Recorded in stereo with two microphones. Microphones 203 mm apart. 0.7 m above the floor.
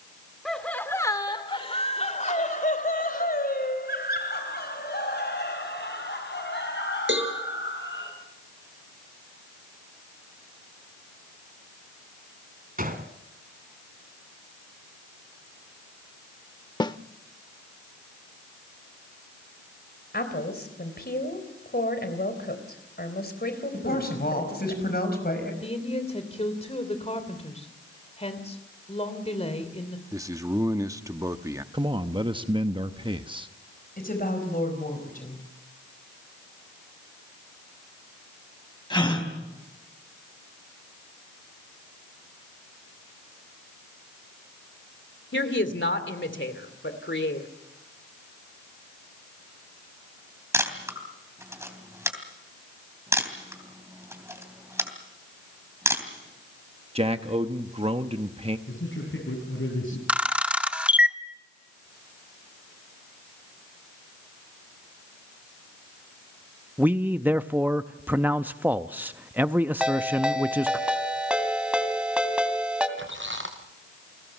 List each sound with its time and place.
0.5 s laughter: centre (ahead or behind), 1.7 m; by 8.1 s 65° left (ahead or behind), 6.5 m
7.1 s a cowbell: 70° right (ahead or behind), 5.5 m
12.8 s a gunshot: 45° right (ahead or behind), 1.7 m
16.8 s a snare drum: 20° left (ahead or behind), 0.6 m
20.1 s a woman speaking: 55° left (ahead or behind), 3.5 m
23.7 s a man speaking: 50° left (ahead or behind), 5.5 m
25.6 s a woman speaking: 30° left (ahead or behind), 3 m
30.1 s a man speaking: 15° right (ahead or behind), 1.0 m
31.7 s a man speaking: 25° right (ahead or behind), 0.9 m
34.0 s a woman speaking: 45° left (ahead or behind), 4 m
38.9 s a gasp: 25° left (ahead or behind), 4.5 m
45.3 s a woman speaking: 70° left (ahead or behind), 2.5 m
50.5 s a camera shutter: 15° right (ahead or behind), 3 m
57.0 s a man speaking: 30° right (ahead or behind), 1.2 m
58.7 s a man speaking: 80° left, 5 m
60.1 s a camera shutter: 5° right (ahead or behind), 1.0 m
66.8 s a man speaking: 10° right (ahead or behind), 0.5 m
69.8 s a ringtone: 5° right (ahead or behind), 2 m
73.0 s a squeak: 70° right (ahead or behind), 3.5 m